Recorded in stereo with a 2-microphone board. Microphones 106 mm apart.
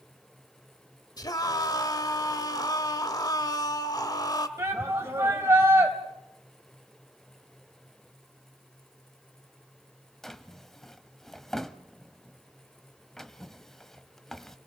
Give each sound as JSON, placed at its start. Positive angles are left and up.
{"t": 1.2, "sound": "a scream", "side_deg": 40, "distance_m": 1.6}
{"t": 4.6, "sound": "a shout", "side_deg": -25, "distance_m": 2.5}
{"t": 10.2, "sound": "a drawer", "side_deg": 5, "distance_m": 1.0}